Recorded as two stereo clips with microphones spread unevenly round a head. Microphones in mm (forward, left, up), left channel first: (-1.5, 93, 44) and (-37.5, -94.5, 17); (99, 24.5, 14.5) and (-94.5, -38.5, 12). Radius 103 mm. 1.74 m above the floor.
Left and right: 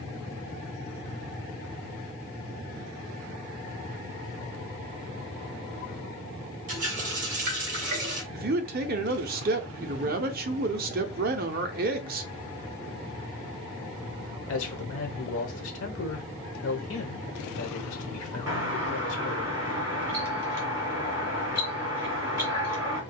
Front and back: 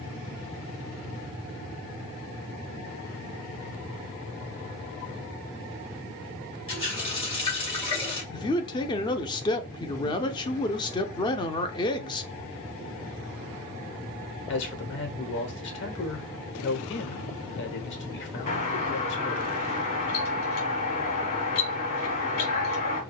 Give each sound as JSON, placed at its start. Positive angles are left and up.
{"t": 6.7, "sound": "a running tap", "azimuth_deg": -45, "distance_m": 2.0}
{"t": 8.3, "sound": "a man speaking", "azimuth_deg": -50, "distance_m": 0.6}
{"t": 14.5, "sound": "a man speaking", "azimuth_deg": 55, "distance_m": 1.1}
{"t": 18.5, "sound": "a doorbell", "azimuth_deg": -25, "distance_m": 1.8}